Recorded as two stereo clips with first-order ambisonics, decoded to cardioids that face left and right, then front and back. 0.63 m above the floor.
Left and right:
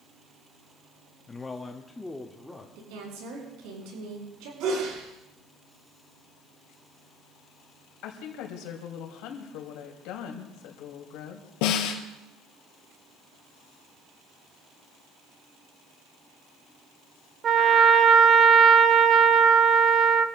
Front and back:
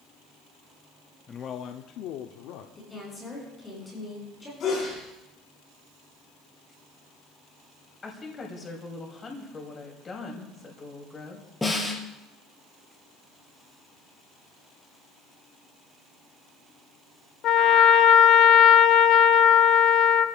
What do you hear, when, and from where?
1.3 s a man speaking: 40° left, 0.6 m; by 2.6 s 5° left, 1.3 m
2.8 s a woman speaking: 80° right, 6.5 m
4.6 s a sneeze: 55° right, 5.5 m
8.0 s a woman speaking: 70° left, 3.5 m
11.6 s a snare drum: 85° left, 3 m
17.4 s a trumpet: 35° right, 0.7 m